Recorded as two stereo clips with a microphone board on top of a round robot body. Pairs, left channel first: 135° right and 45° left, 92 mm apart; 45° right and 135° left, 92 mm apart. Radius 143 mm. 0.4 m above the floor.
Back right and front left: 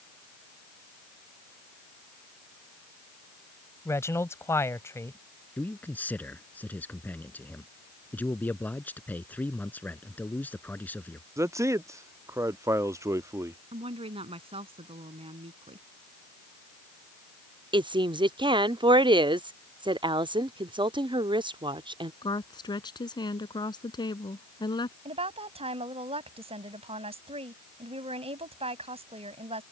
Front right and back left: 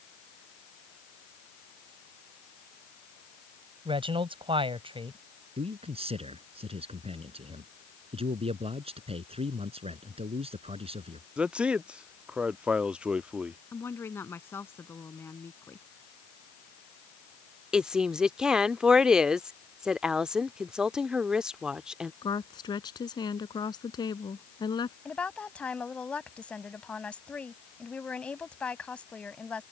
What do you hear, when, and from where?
3.9 s a man speaking: 160° left
5.6 s a man speaking: 150° left
11.4 s a man speaking: 65° left
13.7 s a woman speaking: 20° left
17.7 s a woman speaking: 55° left
22.2 s a woman speaking: 90° right
25.1 s a woman speaking: 35° left